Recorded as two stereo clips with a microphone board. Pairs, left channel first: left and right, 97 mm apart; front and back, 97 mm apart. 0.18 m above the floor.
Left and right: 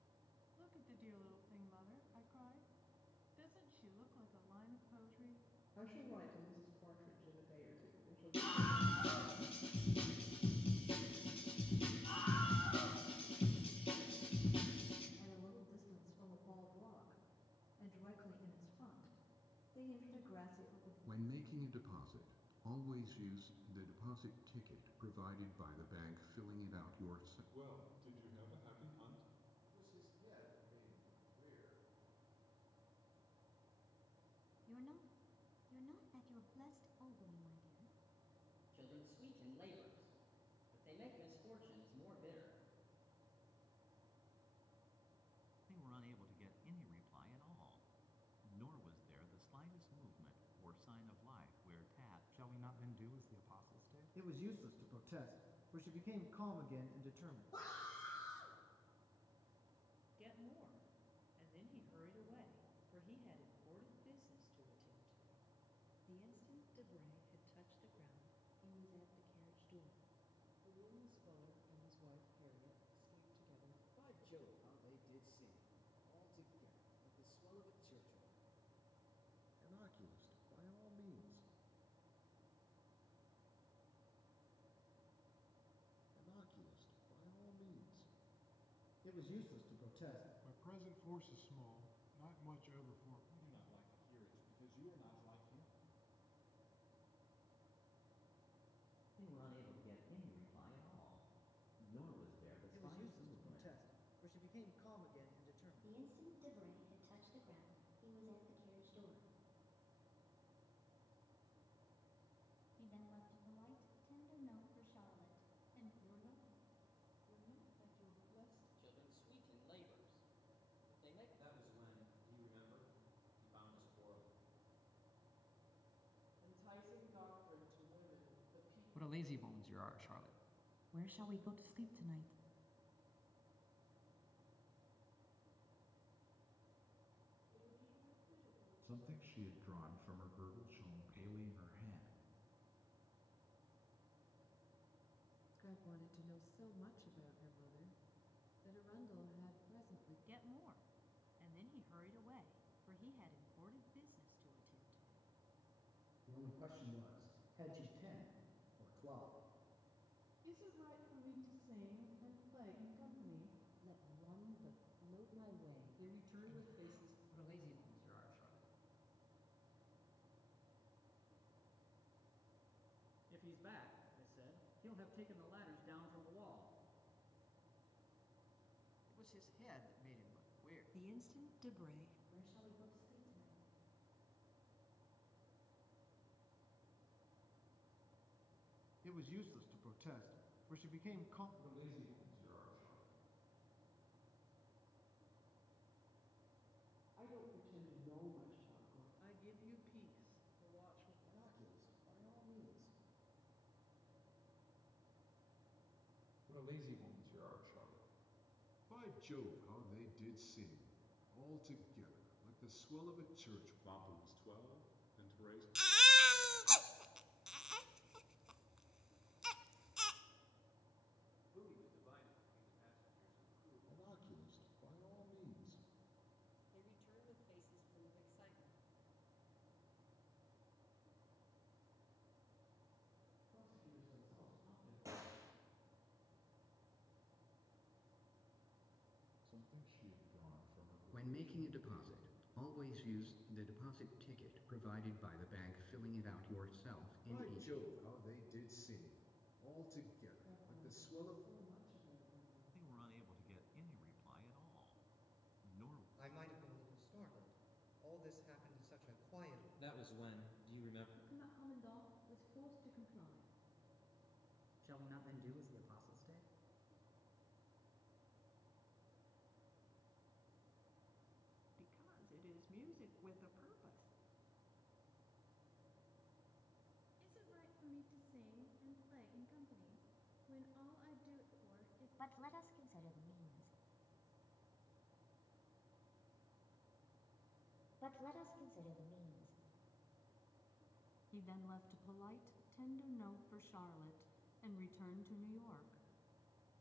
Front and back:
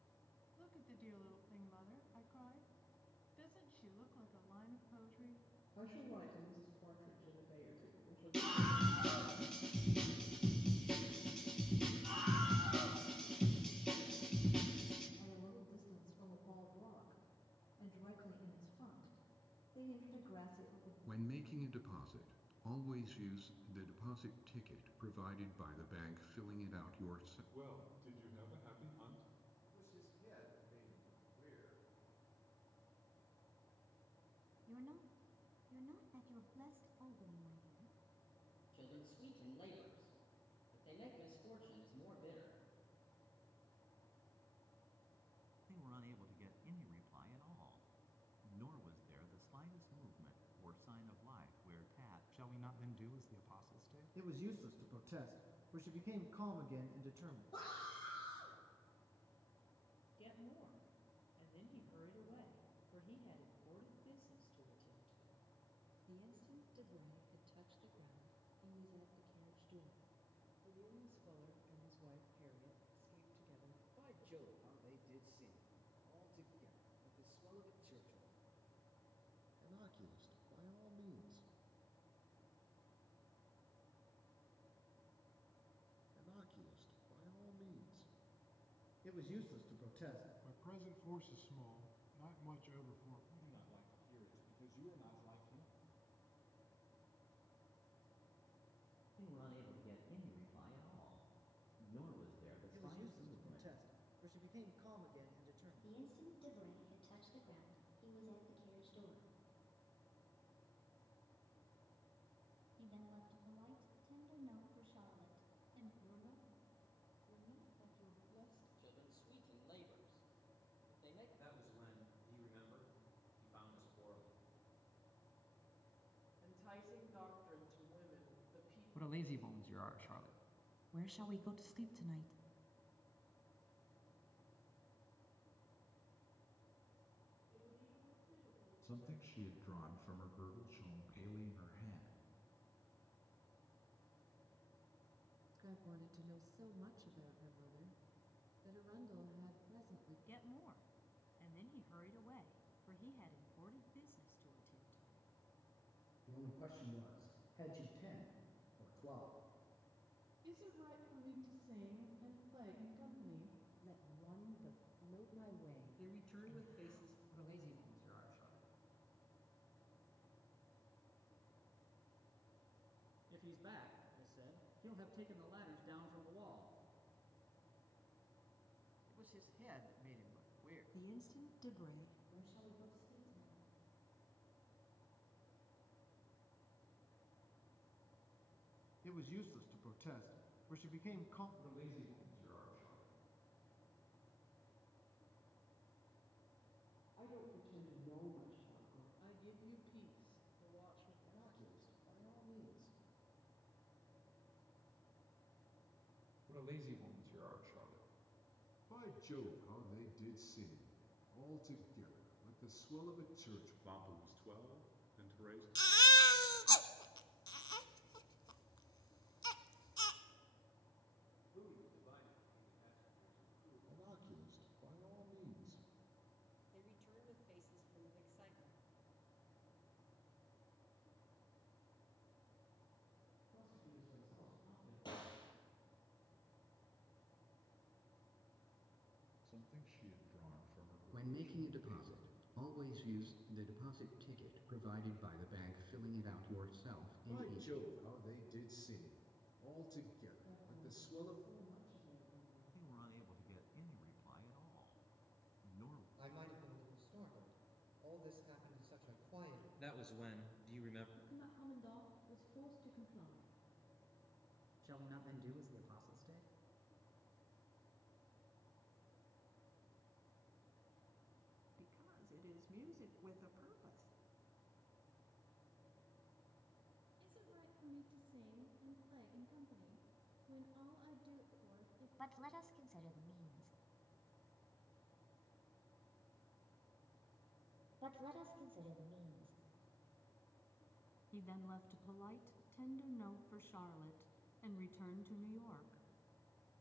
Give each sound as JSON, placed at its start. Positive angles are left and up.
{"t": 0.6, "sound": "a woman speaking", "azimuth_deg": -50, "distance_m": 1.6}
{"t": 5.8, "sound": "a woman speaking", "azimuth_deg": 15, "distance_m": 4.0}
{"t": 8.3, "sound": "a scream", "azimuth_deg": 80, "distance_m": 4.5}
{"t": 15.2, "sound": "a woman speaking", "azimuth_deg": 35, "distance_m": 9.5}
{"t": 21.1, "sound": "a man speaking", "azimuth_deg": -95, "distance_m": 1.5}
{"t": 27.5, "sound": "a man speaking", "azimuth_deg": -105, "distance_m": 6.0}
{"t": 29.6, "sound": "a man speaking", "azimuth_deg": -60, "distance_m": 9.5}
{"t": 34.7, "sound": "a woman speaking", "azimuth_deg": -170, "distance_m": 1.1}
{"t": 38.7, "sound": "a man speaking", "azimuth_deg": -25, "distance_m": 4.5}
{"t": 45.7, "sound": "a man speaking", "azimuth_deg": -155, "distance_m": 1.2}
{"t": 52.3, "sound": "a man speaking", "azimuth_deg": -105, "distance_m": 1.1}
{"t": 54.1, "sound": "a man speaking", "azimuth_deg": -140, "distance_m": 1.4}
{"t": 57.5, "sound": "a scream", "azimuth_deg": 40, "distance_m": 6.5}
{"t": 60.2, "sound": "a woman speaking", "azimuth_deg": -10, "distance_m": 3.5}
{"t": 66.1, "sound": "a woman speaking", "azimuth_deg": 160, "distance_m": 3.5}
{"t": 70.6, "sound": "a woman speaking", "azimuth_deg": -115, "distance_m": 3.5}
{"t": 74.0, "sound": "a man speaking", "azimuth_deg": 105, "distance_m": 4.0}
{"t": 79.6, "sound": "a man speaking", "azimuth_deg": -155, "distance_m": 2.0}
{"t": 86.2, "sound": "a man speaking", "azimuth_deg": 100, "distance_m": 2.5}
{"t": 89.0, "sound": "a man speaking", "azimuth_deg": 75, "distance_m": 2.5}
{"t": 90.4, "sound": "a man speaking", "azimuth_deg": 45, "distance_m": 1.2}
{"t": 93.3, "sound": "a man speaking", "azimuth_deg": 55, "distance_m": 5.0}
{"t": 99.2, "sound": "a man speaking", "azimuth_deg": 40, "distance_m": 4.0}
{"t": 102.7, "sound": "a man speaking", "azimuth_deg": 135, "distance_m": 3.5}
{"t": 105.8, "sound": "a woman speaking", "azimuth_deg": -25, "distance_m": 7.5}
{"t": 112.8, "sound": "a woman speaking", "azimuth_deg": 155, "distance_m": 5.0}
{"t": 116.0, "sound": "a woman speaking", "azimuth_deg": 45, "distance_m": 4.5}
{"t": 118.8, "sound": "a man speaking", "azimuth_deg": 50, "distance_m": 4.5}
{"t": 121.4, "sound": "a man speaking", "azimuth_deg": -60, "distance_m": 8.5}
{"t": 126.4, "sound": "a woman speaking", "azimuth_deg": -90, "distance_m": 9.0}
{"t": 128.9, "sound": "a man speaking", "azimuth_deg": 10, "distance_m": 1.0}
{"t": 130.9, "sound": "a woman speaking", "azimuth_deg": -95, "distance_m": 1.1}
{"t": 137.5, "sound": "a woman speaking", "azimuth_deg": -70, "distance_m": 7.5}
{"t": 138.8, "sound": "a man speaking", "azimuth_deg": -40, "distance_m": 2.0}
{"t": 145.6, "sound": "a woman speaking", "azimuth_deg": 140, "distance_m": 2.5}
{"t": 150.3, "sound": "a woman speaking", "azimuth_deg": -40, "distance_m": 1.1}
{"t": 156.3, "sound": "a man speaking", "azimuth_deg": -45, "distance_m": 3.5}
{"t": 160.4, "sound": "a woman speaking", "azimuth_deg": -130, "distance_m": 3.5}
{"t": 163.8, "sound": "a woman speaking", "azimuth_deg": -60, "distance_m": 3.0}
{"t": 166.0, "sound": "a woman speaking", "azimuth_deg": -80, "distance_m": 2.0}
{"t": 167.3, "sound": "a man speaking", "azimuth_deg": 50, "distance_m": 8.0}
{"t": 173.3, "sound": "a man speaking", "azimuth_deg": -150, "distance_m": 2.5}
{"t": 179.1, "sound": "a man speaking", "azimuth_deg": 155, "distance_m": 1.1}
{"t": 180.9, "sound": "a woman speaking", "azimuth_deg": -5, "distance_m": 1.4}
{"t": 182.3, "sound": "a woman speaking", "azimuth_deg": 10, "distance_m": 9.0}
{"t": 189.0, "sound": "a man speaking", "azimuth_deg": -40, "distance_m": 1.4}
{"t": 191.6, "sound": "a man speaking", "azimuth_deg": -65, "distance_m": 8.0}
{"t": 197.2, "sound": "a woman speaking", "azimuth_deg": -20, "distance_m": 4.5}
{"t": 199.2, "sound": "a woman speaking", "azimuth_deg": 15, "distance_m": 3.5}
{"t": 201.2, "sound": "a man speaking", "azimuth_deg": -35, "distance_m": 5.0}
{"t": 206.5, "sound": "a man speaking", "azimuth_deg": -125, "distance_m": 3.5}
{"t": 208.9, "sound": "a man speaking", "azimuth_deg": 0, "distance_m": 1.9}
{"t": 213.8, "sound": "a man speaking", "azimuth_deg": 115, "distance_m": 3.0}
{"t": 215.8, "sound": "a baby crying", "azimuth_deg": -10, "distance_m": 0.6}
{"t": 221.4, "sound": "a man speaking", "azimuth_deg": 5, "distance_m": 7.5}
{"t": 223.9, "sound": "a man speaking", "azimuth_deg": 130, "distance_m": 4.0}
{"t": 226.7, "sound": "a woman speaking", "azimuth_deg": 95, "distance_m": 3.5}
{"t": 233.5, "sound": "a man speaking", "azimuth_deg": -20, "distance_m": 10.0}
{"t": 235.1, "sound": "a gunshot", "azimuth_deg": -35, "distance_m": 3.0}
{"t": 239.4, "sound": "a man speaking", "azimuth_deg": -95, "distance_m": 2.5}
{"t": 241.1, "sound": "a man speaking", "azimuth_deg": 165, "distance_m": 2.5}
{"t": 247.3, "sound": "a man speaking", "azimuth_deg": 35, "distance_m": 3.0}
{"t": 250.4, "sound": "a woman speaking", "azimuth_deg": -5, "distance_m": 8.5}
{"t": 252.7, "sound": "a man speaking", "azimuth_deg": -5, "distance_m": 1.5}
{"t": 256.2, "sound": "a man speaking", "azimuth_deg": -175, "distance_m": 4.0}
{"t": 259.8, "sound": "a man speaking", "azimuth_deg": 85, "distance_m": 3.0}
{"t": 261.2, "sound": "a woman speaking", "azimuth_deg": 30, "distance_m": 3.0}
{"t": 264.8, "sound": "a man speaking", "azimuth_deg": -140, "distance_m": 2.0}
{"t": 271.8, "sound": "a woman speaking", "azimuth_deg": -155, "distance_m": 1.7}
{"t": 277.2, "sound": "a woman speaking", "azimuth_deg": -165, "distance_m": 3.5}
{"t": 282.2, "sound": "a woman speaking", "azimuth_deg": 75, "distance_m": 1.0}
{"t": 288.0, "sound": "a woman speaking", "azimuth_deg": 155, "distance_m": 4.0}
{"t": 291.3, "sound": "a woman speaking", "azimuth_deg": 45, "distance_m": 1.3}